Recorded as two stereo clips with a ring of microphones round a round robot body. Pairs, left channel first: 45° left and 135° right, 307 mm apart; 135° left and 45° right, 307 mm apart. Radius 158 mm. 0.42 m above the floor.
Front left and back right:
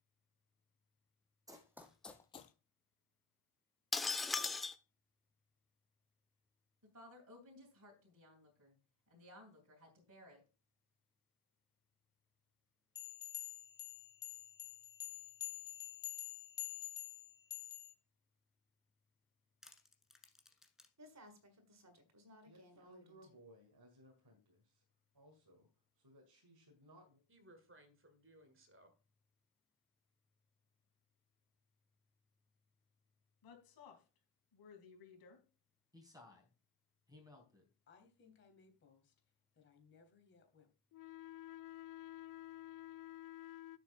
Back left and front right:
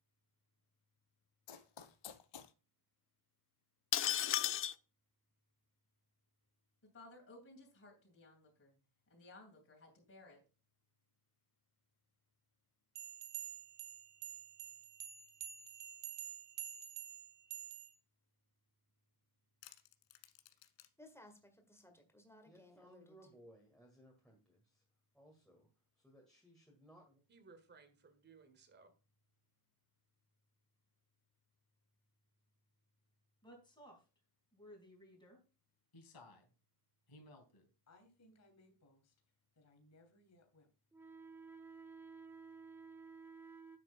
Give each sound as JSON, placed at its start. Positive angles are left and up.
{"t": 1.5, "sound": "running footsteps", "azimuth_deg": 145, "distance_m": 1.5}
{"t": 3.9, "sound": "breaking glass", "azimuth_deg": 135, "distance_m": 0.5}
{"t": 6.8, "sound": "a woman speaking", "azimuth_deg": 180, "distance_m": 3.0}
{"t": 12.9, "sound": "a bell", "azimuth_deg": -30, "distance_m": 1.5}
{"t": 19.6, "sound": "crushing", "azimuth_deg": 135, "distance_m": 1.2}
{"t": 21.0, "sound": "a woman speaking", "azimuth_deg": -145, "distance_m": 1.9}
{"t": 22.4, "sound": "a man speaking", "azimuth_deg": -135, "distance_m": 1.9}
{"t": 27.3, "sound": "a woman speaking", "azimuth_deg": -95, "distance_m": 1.8}
{"t": 33.4, "sound": "a woman speaking", "azimuth_deg": 60, "distance_m": 4.0}
{"t": 35.9, "sound": "a man speaking", "azimuth_deg": 145, "distance_m": 3.5}
{"t": 37.9, "sound": "a woman speaking", "azimuth_deg": 100, "distance_m": 3.0}
{"t": 40.9, "sound": "a flute", "azimuth_deg": 40, "distance_m": 0.5}